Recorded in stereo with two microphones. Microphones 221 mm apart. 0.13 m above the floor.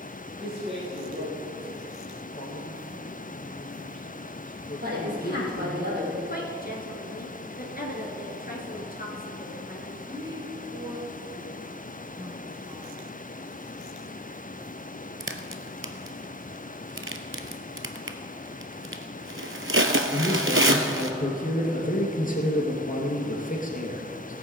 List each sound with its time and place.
0.4 s a man speaking: 25° right (ahead or behind), 4.5 m
2.3 s a man speaking: 35° left (ahead or behind), 2 m
4.8 s a woman speaking: 45° right (ahead or behind), 4.5 m
6.3 s a woman speaking: 45° left (ahead or behind), 1.6 m
10.1 s a woman speaking: 20° right (ahead or behind), 1.7 m
15.2 s a crack: 70° right (ahead or behind), 0.9 m
20.1 s a man speaking: 40° left (ahead or behind), 2.5 m